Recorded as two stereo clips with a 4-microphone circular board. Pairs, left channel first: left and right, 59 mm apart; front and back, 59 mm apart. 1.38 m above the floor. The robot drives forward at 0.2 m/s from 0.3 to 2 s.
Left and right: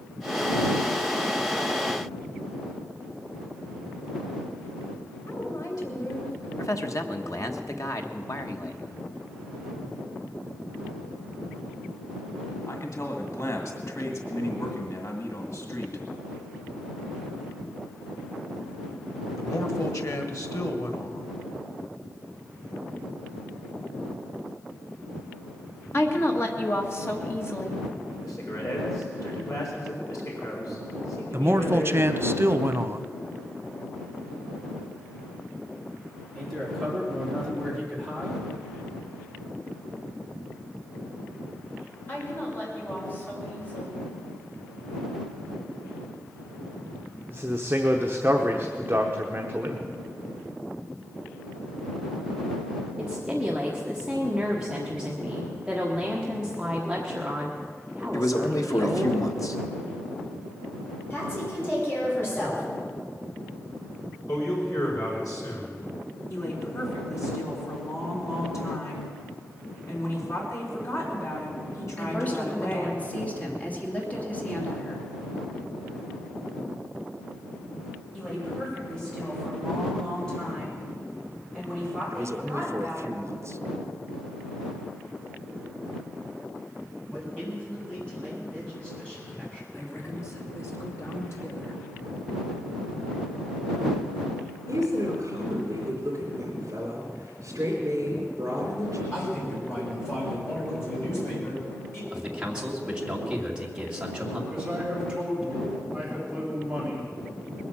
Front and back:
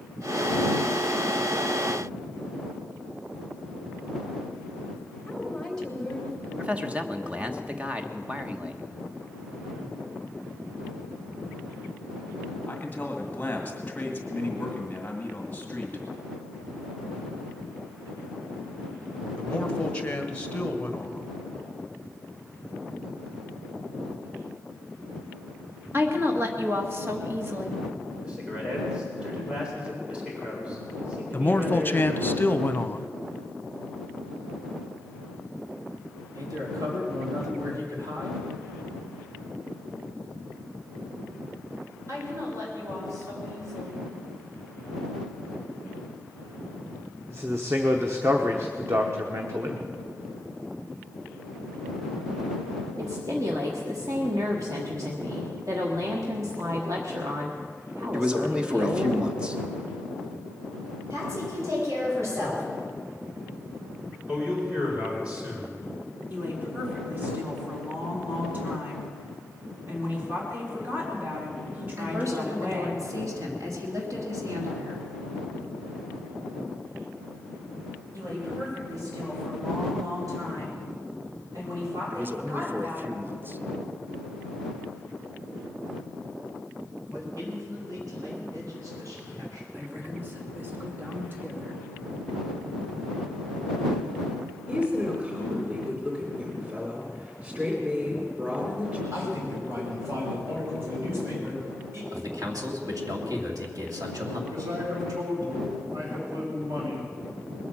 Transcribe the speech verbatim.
Professor Zeppelin glanced at the guide inquiringly. I can tell at a glance the traits of many working men I meet on the street. The mournful chant still went on. I cannot let you off so easily. The cigarette ends, dirty glasses, and the biscuit grows. The mournful chant still went on. Ain't there a cupboard or nothing where he could hide? I cannot let you off so easily. This is a single discovery, said the doctor mentally. It stimulates the same nerve centers in me that a lantern slide lecture on. It was only for a few months. Patsy can take care of herself. Oh, you'll hear about it soon. He lay perfectly still for a long, long time. And when he thought they had forgotten about him, he tried to run away and seized him as he lifted his hand on her. He lay perfectly still for a long, long time. And when he thought they had forgotten about him, with infinitely tight edges does she catch? I reckon the subways go down together. Is there a commonly good-looking young fellow? Straight made, broad in the chest? I think you're right and find an article for the newspaper. Of the counsels which Don Quixote gave Sancho Panza. As I have told you, I have little money.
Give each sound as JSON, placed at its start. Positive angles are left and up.
{"t": 5.3, "sound": "a woman speaking", "azimuth_deg": 80, "distance_m": 3.0}
{"t": 6.6, "sound": "a man speaking", "azimuth_deg": 110, "distance_m": 1.2}
{"t": 12.7, "sound": "a man speaking", "azimuth_deg": 65, "distance_m": 1.9}
{"t": 19.4, "sound": "a man speaking", "azimuth_deg": 70, "distance_m": 1.6}
{"t": 25.9, "sound": "a woman speaking", "azimuth_deg": 130, "distance_m": 1.8}
{"t": 28.2, "sound": "a man speaking", "azimuth_deg": 110, "distance_m": 4.0}
{"t": 31.3, "sound": "a man speaking", "azimuth_deg": -50, "distance_m": 0.5}
{"t": 36.4, "sound": "a man speaking", "azimuth_deg": 170, "distance_m": 4.0}
{"t": 42.1, "sound": "a woman speaking", "azimuth_deg": 145, "distance_m": 6.0}
{"t": 47.3, "sound": "a man speaking", "azimuth_deg": -140, "distance_m": 1.0}
{"t": 53.0, "sound": "a woman speaking", "azimuth_deg": -165, "distance_m": 1.3}
{"t": 58.1, "sound": "a man speaking", "azimuth_deg": 105, "distance_m": 1.4}
{"t": 61.1, "sound": "a woman speaking", "azimuth_deg": 140, "distance_m": 8.5}
{"t": 64.3, "sound": "a man speaking", "azimuth_deg": 110, "distance_m": 5.5}
{"t": 66.3, "sound": "a woman speaking", "azimuth_deg": 120, "distance_m": 4.0}
{"t": 72.0, "sound": "a woman speaking", "azimuth_deg": 155, "distance_m": 3.0}
{"t": 78.1, "sound": "a woman speaking", "azimuth_deg": 170, "distance_m": 8.0}
{"t": 82.1, "sound": "a man speaking", "azimuth_deg": -125, "distance_m": 0.7}
{"t": 87.1, "sound": "a man speaking", "azimuth_deg": 160, "distance_m": 8.5}
{"t": 89.7, "sound": "a woman speaking", "azimuth_deg": 130, "distance_m": 2.5}
{"t": 94.7, "sound": "a woman speaking", "azimuth_deg": -115, "distance_m": 3.5}
{"t": 99.1, "sound": "a man speaking", "azimuth_deg": 135, "distance_m": 7.0}
{"t": 102.1, "sound": "a man speaking", "azimuth_deg": -165, "distance_m": 2.5}
{"t": 104.5, "sound": "a man speaking", "azimuth_deg": -165, "distance_m": 3.5}